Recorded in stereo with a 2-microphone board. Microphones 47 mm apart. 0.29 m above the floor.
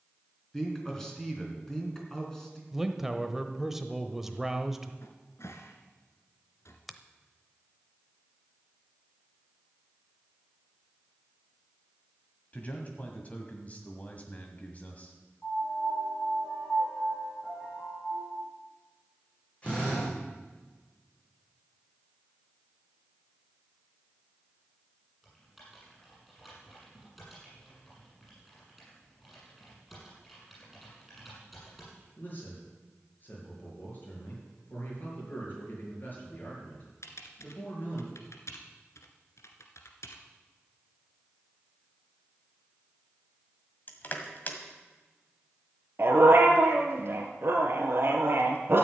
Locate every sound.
0.5 s a man speaking: 10° left (ahead or behind), 3 m
2.7 s a man speaking: 5° right (ahead or behind), 0.9 m
5.0 s a cupboard door: 80° left, 1.4 m
6.9 s a finger snap: centre (ahead or behind), 0.7 m
12.5 s a man speaking: 35° left (ahead or behind), 1.5 m
15.4 s a piano: 45° left (ahead or behind), 5.5 m
19.6 s a drill: 30° left (ahead or behind), 8 m
25.2 s typing on a keyboard: centre (ahead or behind), 6.5 m
32.2 s a man speaking: 40° left (ahead or behind), 6.5 m
37.0 s typing on a keyboard: 80° left, 1.5 m
43.9 s crushing: 40° left (ahead or behind), 1.8 m
46.0 s a dog barking: 50° right (ahead or behind), 1.8 m